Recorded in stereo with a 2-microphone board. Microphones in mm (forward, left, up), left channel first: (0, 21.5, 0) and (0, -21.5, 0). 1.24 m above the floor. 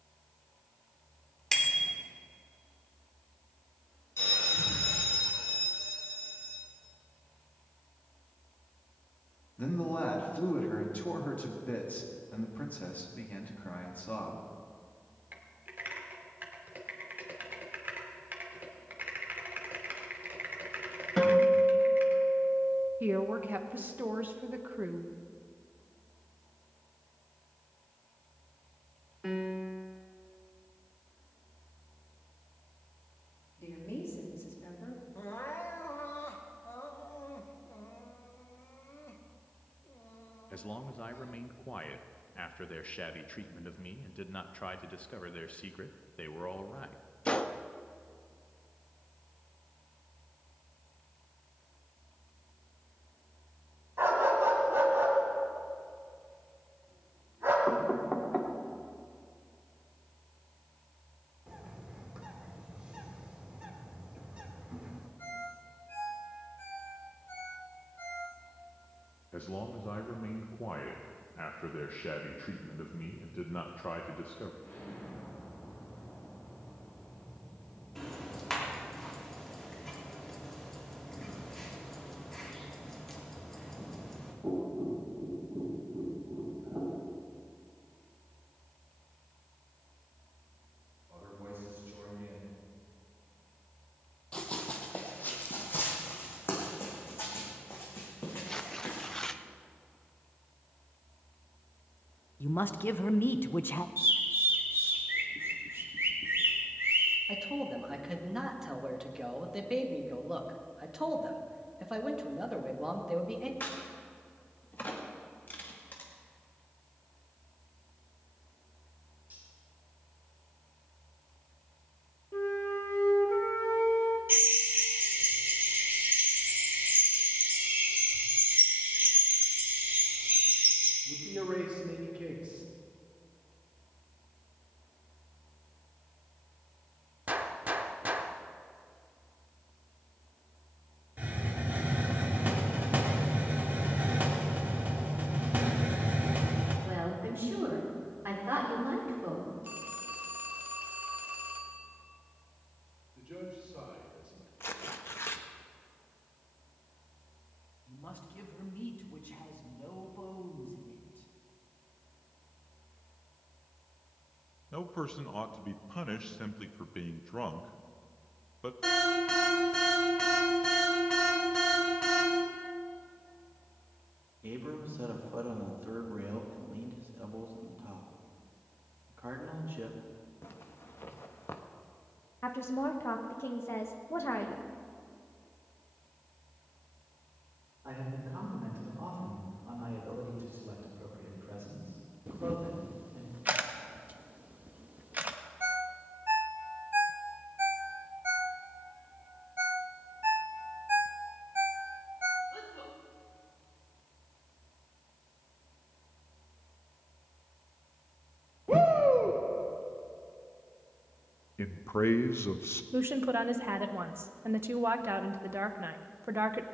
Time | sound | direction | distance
1.5 | a bicycle bell | 15° left (ahead or behind) | 2.5 m
4.2 | a bell | 90° left | 5 m
9.6 | a man speaking | 40° left (ahead or behind) | 1.8 m
15.3 | typing on a keyboard | 50° right (ahead or behind) | 2.0 m
21.2 | a guitar | 5° left (ahead or behind) | 3.5 m
23.0 | a woman speaking | 50° right (ahead or behind) | 1.3 m
29.2 | a piano | 10° right (ahead or behind) | 1.5 m
33.6 | a woman speaking | 80° left | 3 m
35.1 | crying | 70° left (ahead or behind) | 1.3 m
40.5 | a man speaking | 30° left (ahead or behind) | 0.7 m
47.2 | a gunshot | 25° left (ahead or behind) | 0.6 m
54.0 | a dog barking | 75° right (ahead or behind) | 3.5 m
57.7 | knocking | 15° left (ahead or behind) | 2.0 m
61.5 | a bird | 25° right (ahead or behind) | 1.9 m
65.2 | a ringtone | 60° left (ahead or behind) | 7.5 m
69.3 | a man speaking | 45° left (ahead or behind) | 1.0 m
74.6 | an explosion | 70° left (ahead or behind) | 6.5 m
78.0 | ticking | 10° left (ahead or behind) | 3.5 m
84.4 | tapping | 35° right (ahead or behind) | 7 m
91.1 | a man speaking | 65° right (ahead or behind) | 5 m
94.3 | running footsteps | 25° left (ahead or behind) | 2 m
98.5 | tearing paper | 15° left (ahead or behind) | 0.6 m
102.4 | a man speaking | 55° left (ahead or behind) | 0.6 m
104.0 | a bird | 85° right | 2 m
107.3 | a man speaking | 15° right (ahead or behind) | 1.9 m
113.6 | a crack | 50° left (ahead or behind) | 2 m
119.3 | cutlery clinking | 45° right (ahead or behind) | 4 m
122.3 | a flute | 75° left (ahead or behind) | 1.9 m
124.3 | a drill | 55° right (ahead or behind) | 3.5 m
131.1 | a man speaking | 30° right (ahead or behind) | 2.5 m
137.3 | a gunshot | 40° right (ahead or behind) | 1.0 m
141.2 | a hiss | 45° right (ahead or behind) | 2.5 m
146.8 | a woman speaking | 70° right (ahead or behind) | 4.5 m
149.6 | a phone ringing | 55° right (ahead or behind) | 1.9 m
153.2 | a man speaking | 25° right (ahead or behind) | 3 m
154.6 | tearing paper | 70° left (ahead or behind) | 1.0 m
157.9 | a man speaking | 45° left (ahead or behind) | 2 m
164.7 | a man speaking | 15° left (ahead or behind) | 0.6 m
168.8 | an alarm | 15° left (ahead or behind) | 4 m
174.4 | a man speaking | 60° right (ahead or behind) | 2.5 m
180.4 | a zipper | 70° left (ahead or behind) | 1.0 m
182.4 | a woman speaking | 75° left (ahead or behind) | 1.2 m
187.8 | a man speaking | 75° right (ahead or behind) | 6 m
192.3 | a camera shutter | 40° right (ahead or behind) | 0.9 m
195.6 | a ringtone | 60° right (ahead or behind) | 0.9 m
202.5 | a woman speaking | 90° left | 4 m
208.7 | a shout | 35° right (ahead or behind) | 0.8 m
211.6 | a man speaking | 80° left | 0.7 m
212.9 | a woman speaking | 70° right (ahead or behind) | 0.9 m